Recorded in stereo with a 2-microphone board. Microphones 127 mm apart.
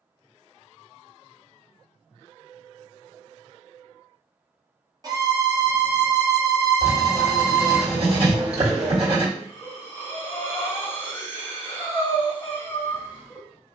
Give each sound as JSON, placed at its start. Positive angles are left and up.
{"t": 5.0, "sound": "a violin", "side_deg": -30, "distance_m": 0.7}
{"t": 6.8, "sound": "writing", "side_deg": -45, "distance_m": 1.5}
{"t": 9.3, "sound": "breathing", "side_deg": 15, "distance_m": 1.0}